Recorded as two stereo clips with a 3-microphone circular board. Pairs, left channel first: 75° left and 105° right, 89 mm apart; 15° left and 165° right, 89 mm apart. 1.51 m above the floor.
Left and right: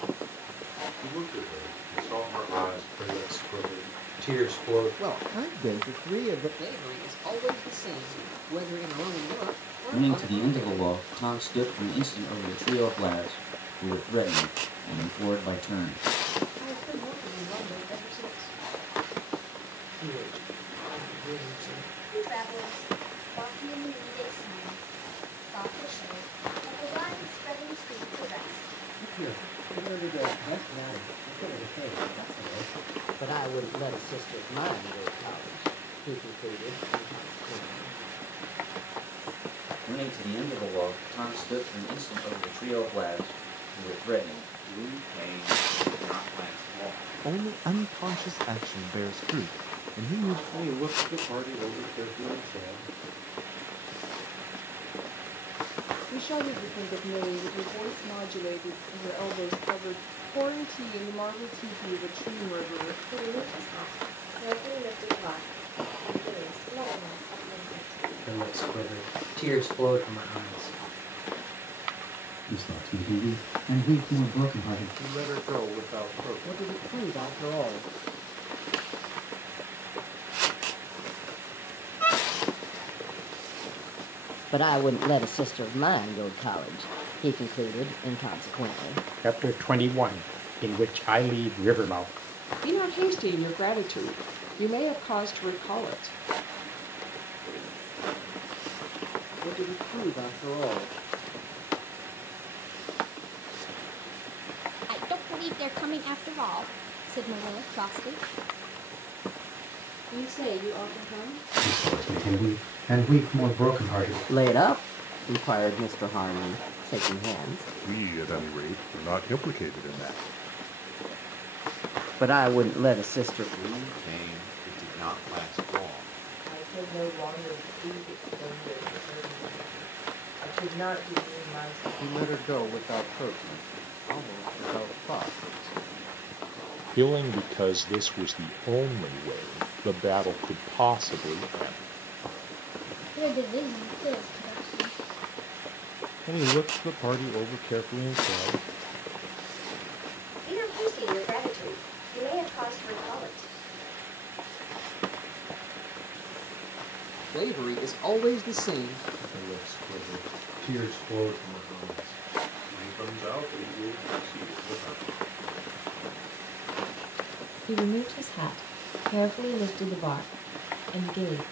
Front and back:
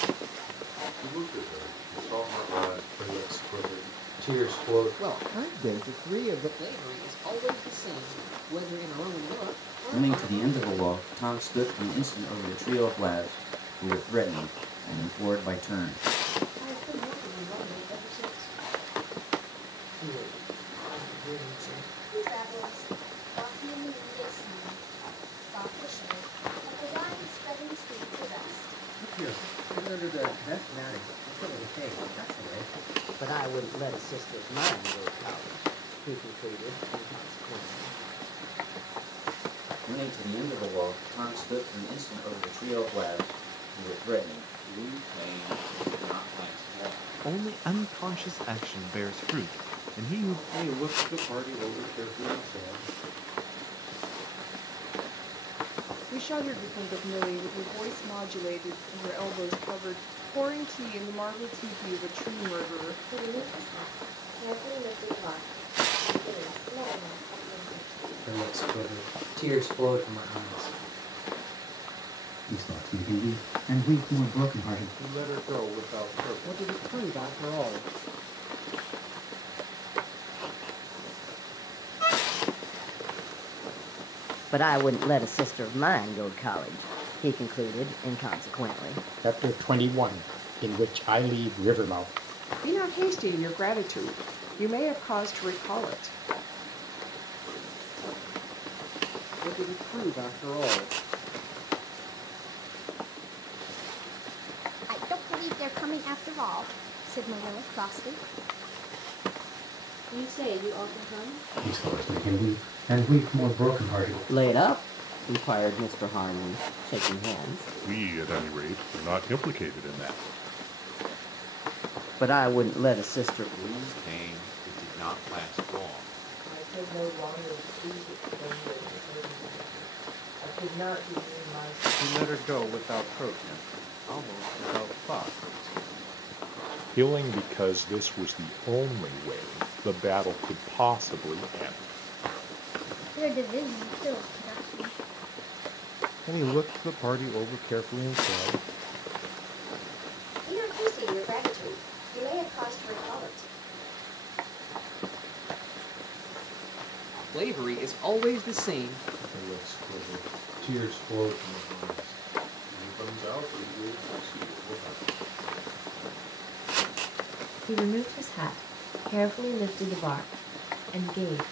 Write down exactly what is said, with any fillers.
You look at her. It's all her eyes, her lips quivered, tears flowed. Well, I've been to three of the... Slavery is always the same, whether in a Roman villa or... Running to the end of the wall, Tom stood for an instant over the trio of lads who were threatening and implored by turn. I've been working in London ever since. Good. You rebels, walking in the noonday sun, soft the shade, like the wine spreading sweet the rest. Look here, we're going to do the best marriage. Look at the cake, that's the way. But I wouldn't let a sister's mind go to college, he concluded, inconsequently. Running to the end of the wall, Tom stood for an instant over the trio of lads who were threatening. We pay not like small. Only unconscious action bears fruit, and he moved. He looked at the party over carefully and said, We shuddered to think of Millie with her voice modulated and her elbows covered, pouring tea in the marble teepee of a tree murderer. For the neatness, carefully lifted cloth, and gaze lovingly at Lincoln. Her lips quivered. Tears flowed from her eyes. We saw Tahiti, and we were broken-hearted. We let her go without hope. What did it prove after all? But I wouldn't let a sister of mine go to college, he concluded, inconsequently. Chapter twenty-one, in which I leave Rivermouth. Be not hasty in your gratitude. You may have cause to recall it. What did it prove after all? I don't believe they're coming after all, said Marilla crossly. You say you often come? We saw Tahiti, and we more broken-hearted. Laid up? Inquired Mister Harmon, shaking hands. We, at any rate, are not implicated in that. But I wouldn't let a sister... We came, it did not last long. I could no longer plead the splendor of certainty. I could not demean myself. We let her go without protest, almost without thought. Killing because this was the only way the battle could possibly end. Their division kills production. And he looked the party over carefully and said, Be not hasty in your gratitude. You may have cause to recall it. Slavery is always the same. Her lips quivered. Tears flowed from her eyes. When it comes out, we will see what will happen. He removed his hat, carefully lifted the bark, and gazed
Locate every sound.
1.0 s a man speaking: 175° left, 4.5 m
3.0 s a man speaking: 175° left, 5 m
5.0 s a man speaking: 135° right, 0.6 m
6.6 s a man speaking: 135° right, 1.5 m
9.9 s a man speaking: 80° left, 2 m
16.6 s a woman speaking: 155° left, 5.5 m
20.0 s a man speaking: 75° right, 2.5 m
22.1 s a woman speaking: 150° left, 6 m
29.0 s a man speaking: 80° left, 2.5 m
33.2 s a woman speaking: 60° left, 1.1 m
39.9 s a man speaking: 150° left, 3.5 m
44.7 s a man speaking: 170° right, 2.5 m
47.2 s a man speaking: 85° right, 0.5 m
50.5 s a man speaking: 95° right, 2 m
56.1 s a woman speaking: 100° left, 1.6 m
63.1 s a woman speaking: 140° right, 5 m
68.3 s a man speaking: 150° left, 4 m
72.5 s a man speaking: 75° left, 2 m
75.0 s a man speaking: 145° right, 1.8 m
76.5 s a man speaking: 120° left, 1.1 m
82.0 s a violin: 30° left, 1.2 m
84.5 s a woman speaking: 80° left, 0.6 m
89.2 s a man speaking: 175° right, 1.1 m
92.6 s a woman speaking: 70° left, 1.1 m
99.4 s a man speaking: 85° left, 1.4 m
104.9 s a woman speaking: 115° right, 0.8 m
110.1 s a woman speaking: 130° left, 4 m
111.6 s a man speaking: 155° left, 4.5 m
114.3 s a woman speaking: 35° left, 0.7 m
117.8 s a man speaking: 125° left, 0.7 m
122.2 s a woman speaking: 40° right, 0.8 m
123.6 s a man speaking: 65° right, 1.5 m
126.5 s a woman speaking: 150° left, 5.5 m
132.0 s a man speaking: 105° left, 1.3 m
137.0 s a man speaking: 105° right, 0.5 m
143.2 s a woman speaking: 85° left, 4 m
146.3 s a man speaking: 60° left, 0.6 m
150.4 s a woman speaking: 155° left, 6 m
157.3 s a man speaking: 115° left, 1.4 m
159.3 s a man speaking: 165° right, 4 m
162.7 s a man speaking: 170° right, 4 m
167.7 s a woman speaking: 80° left, 1.8 m